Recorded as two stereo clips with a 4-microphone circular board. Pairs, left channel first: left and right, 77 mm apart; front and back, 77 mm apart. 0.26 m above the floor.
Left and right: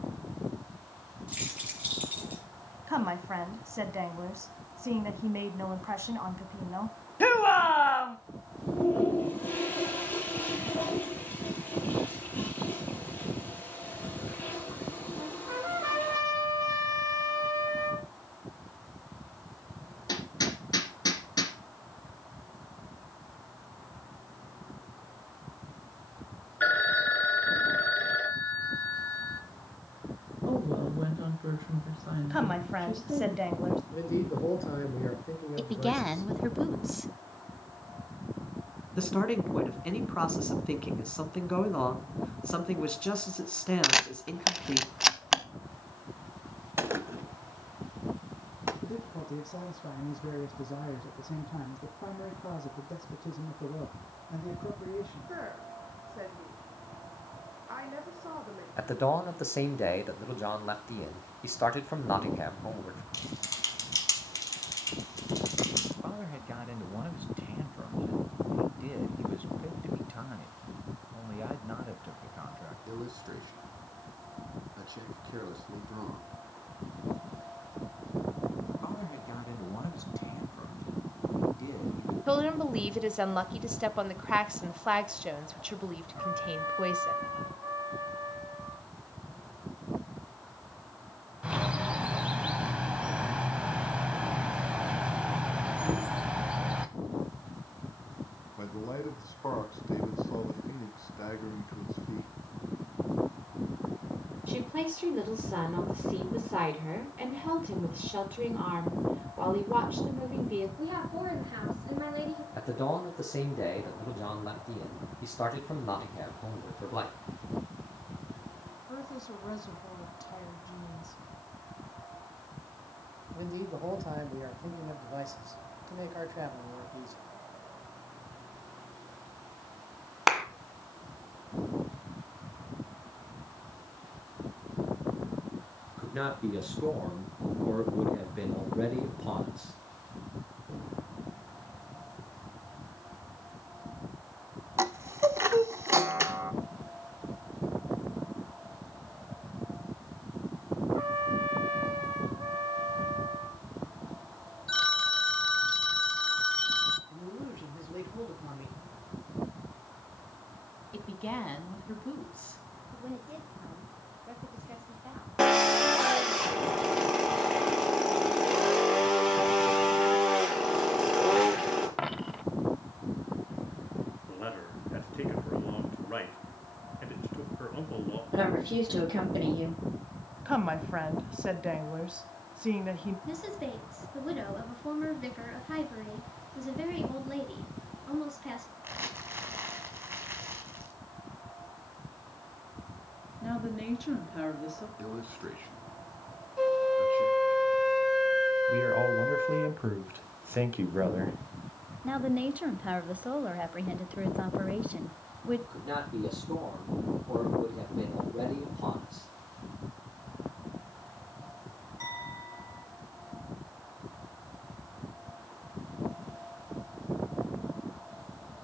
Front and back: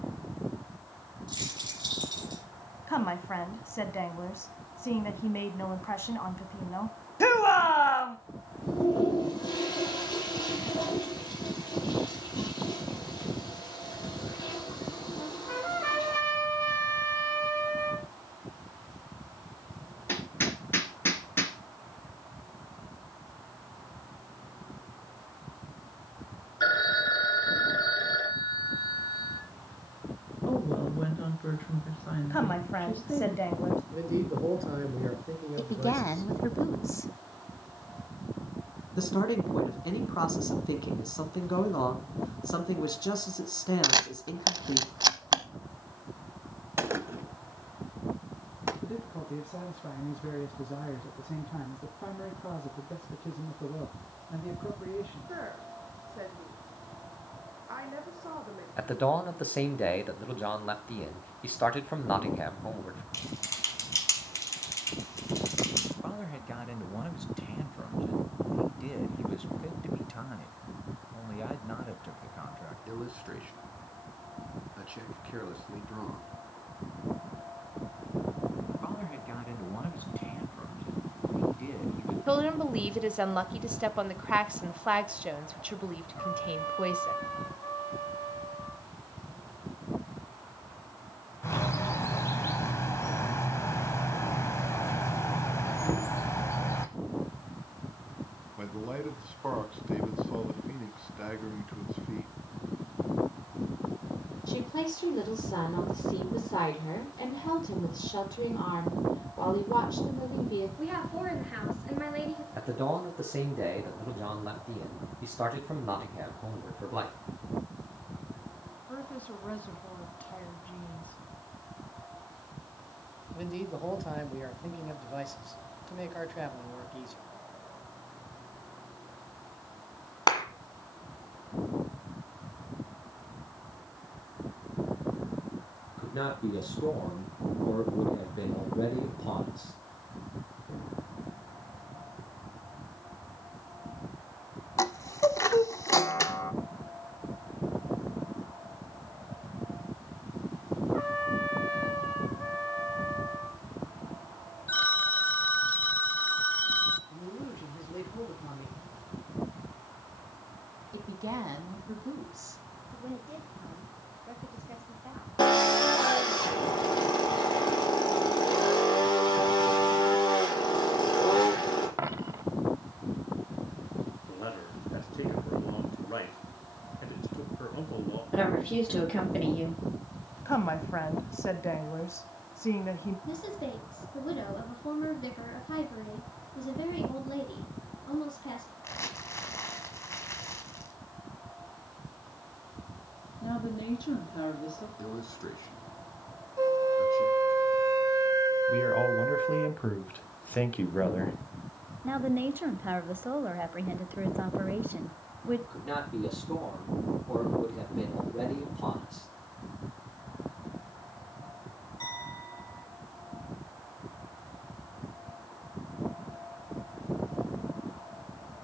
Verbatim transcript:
"Come, my friend," said Danglars, seeing that he made no impression on Peppino. "To arms!" "Come, my friend," said Danglars. Indeed, the whole time we are thinking of It began with her boots. The starting point of any process of thinking is something going on, something which just as it stands is incomplete. The difficulty of satisfying these various desires at the same time is the primary cause of the despotism of the will, and the appropriation. "Sir," said he, "I never saw the lady." At the dawn of the same day that Little John left the inn, he started from Nottingham homeward. Father had got into one of his tantrums, and when he did, he was fit to be tied. Only I'd not have took the contract. Illustration. A check carelessly drawn. Father had got into one of his tantrums, and when he did, he was... Children believe it is unlucky to step on the cracks in the flagstones, which are believed to contain poison. By the light of the sparks, David saw the phoenix staggering to its feet. She placed her little son on the seat beside her and held him with sheltering arm while he watched the moving vehicle. "We have four in the house, and my lady..." At the dawn of the same day that Little John left the inn, he started from Nottingham homeward for Blyth. Earth is a reservoir of tired genes. Indeed, the whole time we are thinking of devices to make our traveling work easy. Could not be a storm, or it would have been already upon us. It began with her boots. But when it did come, where could distress be found? The letter had taken her long to write, and it took her uncle long. "But I refuse to accompany you." "Come, my friend," said Danglars, seeing that he... Missus Bates, the widow of a former vicar of Highbury, was a very old lady, almost past... Now the nature and power of this illustration. We are all wonderfully improved. Thank you, brother. Now the nature and power of the soul are apprehended through its operation, which could not be a storm, or it would have been already upon us.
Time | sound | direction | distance
1.3 | keys jangling | 165° right | 4 m
2.9 | a woman speaking | 45° right | 1.5 m
7.2 | a shout | 35° left | 1.8 m
8.6 | a toilet flushing | 25° left | 3 m
15.2 | a trumpet | 55° right | 6.5 m
20.1 | hammering | 60° left | 2 m
26.6 | a phone ringing | 20° left | 2 m
30.4 | a woman speaking | 65° right | 4.5 m
32.3 | a woman speaking | 15° right | 1.5 m
33.9 | a man speaking | 135° left | 3 m
35.6 | a woman speaking | 5° right | 1.2 m
39.0 | a man speaking | 15° left | 2 m
43.8 | a camera shutter | 175° right | 0.5 m
46.8 | a gunshot | 135° right | 1.0 m
48.8 | a man speaking | 70° left | 3 m
55.3 | a woman speaking | 135° right | 3 m
58.8 | a man speaking | 55° left | 1.7 m
63.1 | typing on a keyboard | 50° left | 2.5 m
66.0 | a man speaking | 70° right | 1.1 m
72.9 | a man speaking | 105° right | 2.5 m
78.8 | a man speaking | 65° left | 2.5 m
82.3 | a woman speaking | 140° right | 0.9 m
86.2 | a trumpet | 35° right | 8 m
91.4 | a bird | 25° right | 1.5 m
95.9 | knocking | 65° right | 3 m
98.6 | a man speaking | 110° left | 2 m
104.5 | a woman speaking | 25° right | 6.5 m
110.8 | a woman speaking | 100° right | 5.5 m
112.5 | a man speaking | 130° left | 2.5 m
118.9 | a woman speaking | 70° left | 1.8 m
123.3 | a man speaking | 90° right | 1.5 m
130.3 | a clap | 5° right | 1.9 m
136.0 | a man speaking | 10° right | 3 m
140.7 | an explosion | 35° right | 4 m
144.8 | a chime | 40° right | 0.7 m
150.9 | a trumpet | 80° right | 7 m
154.7 | a phone ringing | 25° left | 0.8 m
157.1 | a man speaking | 45° right | 7 m
160.9 | a woman speaking | 155° left | 2.5 m
162.9 | a woman speaking | 140° right | 1.7 m
165.4 | a drill | 10° right | 4 m
172.0 | a dropped coin | 175° left | 0.5 m
174.3 | a man speaking | 30° left | 2.5 m
178.3 | a woman speaking | 75° right | 7.5 m
180.4 | a woman speaking | 20° right | 1.2 m
183.3 | a woman speaking | 10° right | 4.5 m
188.8 | crumpling | 40° right | 1.7 m
193.4 | a woman speaking | straight ahead | 4 m
195.0 | a man speaking | 25° right | 3 m
196.6 | a flute | 170° right | 1.7 m
198.7 | a man speaking | 50° right | 1.6 m
202.0 | a woman speaking | 145° right | 1.0 m
205.7 | a man speaking | 85° right | 8 m
212.0 | a clink | 45° right | 7.5 m